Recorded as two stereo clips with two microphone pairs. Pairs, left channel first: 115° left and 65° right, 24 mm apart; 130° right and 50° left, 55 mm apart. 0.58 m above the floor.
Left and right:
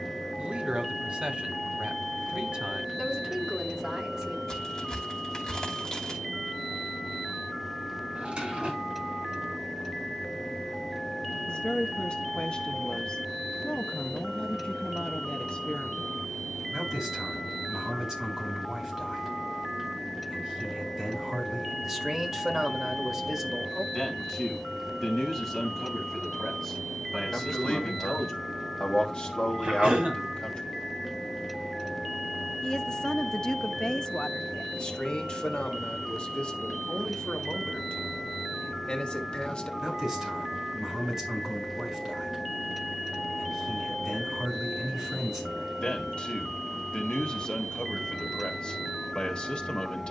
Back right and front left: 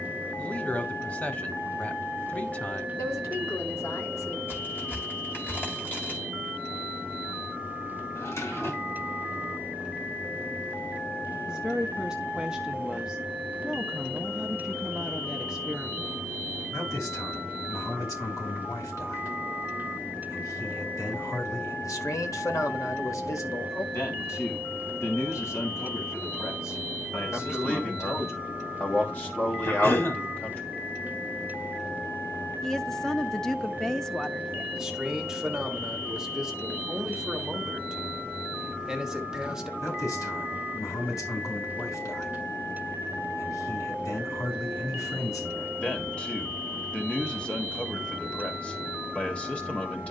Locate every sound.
0.4 s a man speaking: 75° right, 1.3 m
3.0 s a woman speaking: 125° right, 2.5 m
4.5 s a crack: straight behind, 2.5 m
8.2 s a drawer: 100° right, 3 m
11.5 s a woman speaking: 120° left, 0.8 m
16.7 s a man speaking: 130° right, 4.5 m
21.8 s a man speaking: 135° right, 1.7 m
23.9 s a man speaking: 160° right, 3.5 m
27.3 s a man speaking: 175° left, 2.5 m
29.6 s a cough: 95° right, 2.5 m
32.6 s a woman speaking: 150° left, 0.7 m
34.8 s a man speaking: 125° left, 1.6 m
39.8 s a man speaking: 135° right, 4.5 m
45.8 s a man speaking: 160° left, 2 m